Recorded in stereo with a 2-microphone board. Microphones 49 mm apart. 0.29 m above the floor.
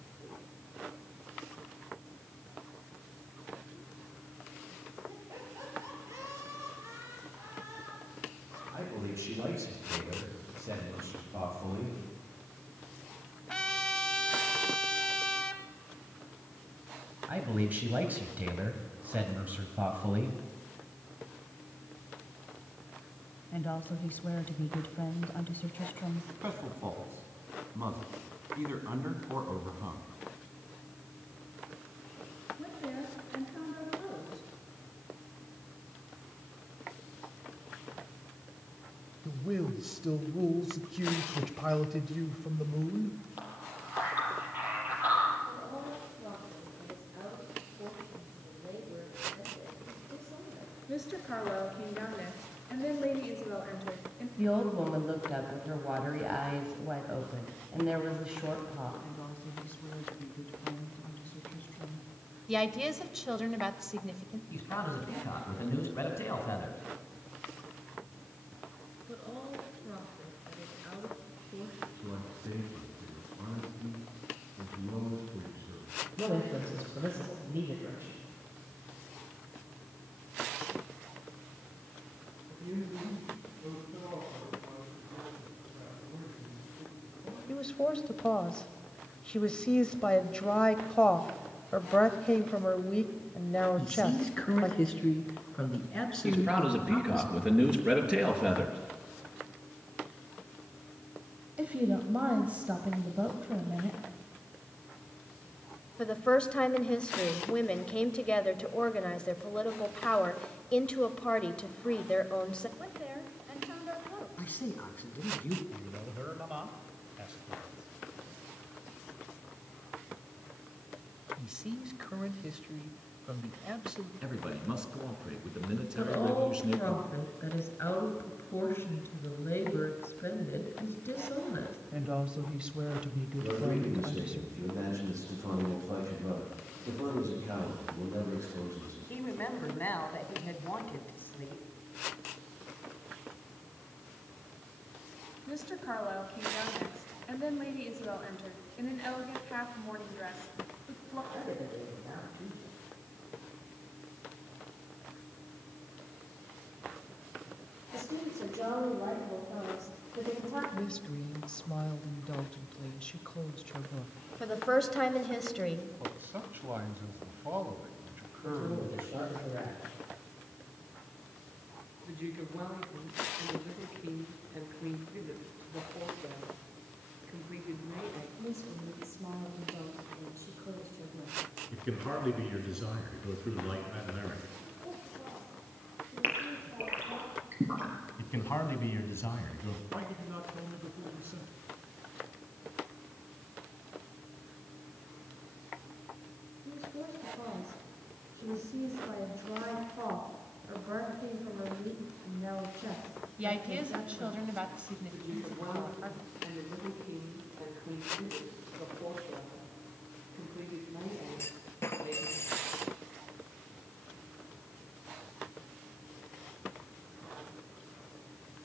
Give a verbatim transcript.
I believe she likes his brother, said Mister thoughtfully. I believe she likes you, Taylor, said Mercer thoughtfully. And also he sware to be good friend unto Sir Tristram. Trustful falls, mother, either under or overhung. Went there and found her closed. The will still rules the cube which piloted you from the moon? Mister Carlyle came down next, and then Lady Isabel entered. The old woman looked up with her watery eyes wide open, and there was a short pause. And also he swore to be good friend unto Sir Tristram. The ideas of children about the significance. He's proud as a peacock with a new spread of tail feathers. But all profit that is out of proportion to our safety is honesty as well as preserve. No influence is permissible in neither direction. He was forced to pause. She was seized by a dry cough. Her breath came from her weak and narrow he chest. Sees current like history from the absolute. He's proud as a peacock with a new spread of tail feathers. If you don't mind stopping the boat for a minute. For the first time in history, women came together to organize their political power into a party to free their own selves. Went there and found our clothes. I say, Oxen, didn't you know her, Mama? Asked Florence. He sees current history from the absolute. Everybody must cooperate with the military revolutionary. Profit that is out of proportion to the labor expended is dishonest. And also he sware to be good friend. You imagine that Stefani will fight your brother. Stefani is a coward who will never expose himself. He remembered now that he had wanted to sleep. Mister Carlyle came down next, and then Lady Isabel entered, in an elegant half-mourning dress, with fluff. The students are jolly, likable fellows, but they can talk. Miss Green smiled indulgently as she closed her book. For the first time in history. But such lines as the following, which occurred with the start of the raft. The Duke of Wellington and the little king and Queen Philip, the wholesale, completed May eighth. Miss Green smiled indulgently as she closed her book. It can hardly be your desire to go through life that narrative. It can hardly be your desire to go. Why did you not tell me before you sent it? She was forced to pause. She was seized by a dry cough. Her breath came from her weak and narrow chest. The ideas of children about the significance of war and the little king and Queen Philip, the wholesale, completed May eighth.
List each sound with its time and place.
5.1 s laughter: 70° right (ahead or behind), 6.5 m
8.7 s a man speaking: 65° right (ahead or behind), 9.5 m
13.5 s a trumpet: 15° left (ahead or behind), 1.1 m
17.3 s a man speaking: 35° right (ahead or behind), 1.9 m
23.5 s a woman speaking: 40° left (ahead or behind), 1.2 m
26.4 s a man speaking: 45° right (ahead or behind), 2.5 m
32.6 s a woman speaking: centre (ahead or behind), 4 m
39.2 s a man speaking: 5° right (ahead or behind), 0.9 m
43.4 s a man speaking: 35° right (ahead or behind), 7 m
45.5 s a woman speaking: 55° right (ahead or behind), 7.5 m
50.9 s a woman speaking: centre (ahead or behind), 4.5 m
54.4 s a woman speaking: 20° right (ahead or behind), 2.0 m
59.0 s a woman speaking: 35° left (ahead or behind), 2.5 m
62.5 s a woman speaking: 10° right (ahead or behind), 1.1 m
64.5 s a man speaking: 50° left (ahead or behind), 2.5 m
69.1 s a woman speaking: 15° right (ahead or behind), 3.5 m
71.9 s a man speaking: 70° right (ahead or behind), 4 m
76.2 s a man speaking: 50° right (ahead or behind), 7.5 m
82.5 s a man speaking: 75° right (ahead or behind), 6.5 m
87.5 s a woman speaking: 20° left (ahead or behind), 1.0 m
93.8 s a man speaking: 15° left (ahead or behind), 3.5 m
96.2 s a man speaking: 20° right (ahead or behind), 4 m
101.6 s a woman speaking: 30° right (ahead or behind), 1.7 m
106.0 s a woman speaking: 20° left (ahead or behind), 1.0 m
112.8 s a woman speaking: 20° right (ahead or behind), 1.3 m
114.4 s a man speaking: 35° left (ahead or behind), 2 m
115.7 s a man speaking: 20° right (ahead or behind), 1.7 m
121.4 s a man speaking: 15° right (ahead or behind), 1.0 m
124.2 s a man speaking: 15° right (ahead or behind), 3 m
126.0 s a woman speaking: 45° left (ahead or behind), 3.5 m
131.9 s a woman speaking: 20° right (ahead or behind), 1.0 m
133.4 s a man speaking: 70° right (ahead or behind), 9.5 m
139.1 s a woman speaking: 40° left (ahead or behind), 1.9 m
145.5 s a woman speaking: 5° left (ahead or behind), 2 m
151.3 s a man speaking: 55° right (ahead or behind), 6.5 m
157.9 s a woman speaking: 80° right, 7.5 m
160.7 s a woman speaking: 20° left (ahead or behind), 1.0 m
164.4 s a woman speaking: 5° left (ahead or behind), 1.4 m
166.0 s a man speaking: 40° right (ahead or behind), 1.8 m
168.4 s a man speaking: 65° right (ahead or behind), 9.5 m
172.1 s a woman speaking: 40° right (ahead or behind), 4.5 m
178.4 s a woman speaking: 80° right, 7 m
181.7 s a man speaking: 10° right (ahead or behind), 4.5 m
184.5 s a woman speaking: 70° right (ahead or behind), 9 m
186.2 s a gasp: 45° right (ahead or behind), 4.5 m
188.2 s a man speaking: 55° left (ahead or behind), 2.0 m
189.9 s a man speaking: 40° right (ahead or behind), 3 m
196.7 s a woman speaking: 60° right (ahead or behind), 4 m
203.4 s a woman speaking: 25° right (ahead or behind), 1.5 m
205.1 s a woman speaking: 45° right (ahead or behind), 9.5 m
211.4 s a clunk: 55° left (ahead or behind), 0.9 m